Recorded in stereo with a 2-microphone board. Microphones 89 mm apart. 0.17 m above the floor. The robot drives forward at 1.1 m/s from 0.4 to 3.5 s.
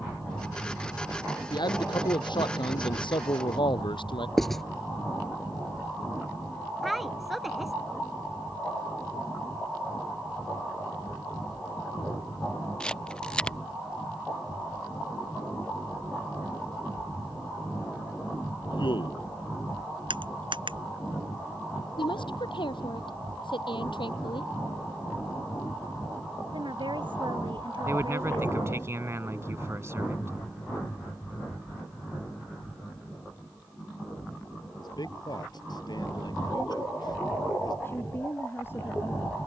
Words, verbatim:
He added a couple of shotguns and several revolvers to my... Hi, so desu. We must prepare for it, said Anne tranquilly. Simmer very slowly until... They would never think of taking a man like you for a servant. Big thoughts stand in a huge church. She would be in the house of her own.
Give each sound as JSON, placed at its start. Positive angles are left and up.
{"t": 1.5, "sound": "a man speaking", "side_deg": 60}
{"t": 4.4, "sound": "writing", "side_deg": 5}
{"t": 6.8, "sound": "a woman speaking", "side_deg": 0}
{"t": 12.8, "sound": "a camera shutter", "side_deg": 10}
{"t": 18.7, "sound": "a man speaking", "side_deg": 70}
{"t": 20.1, "sound": "crushing", "side_deg": -80}
{"t": 22.0, "sound": "a woman speaking", "side_deg": 75}
{"t": 26.5, "sound": "a woman speaking", "side_deg": -70}
{"t": 27.9, "sound": "a man speaking", "side_deg": -35}
{"t": 34.8, "sound": "a man speaking", "side_deg": 60}
{"t": 37.8, "sound": "a woman speaking", "side_deg": 25}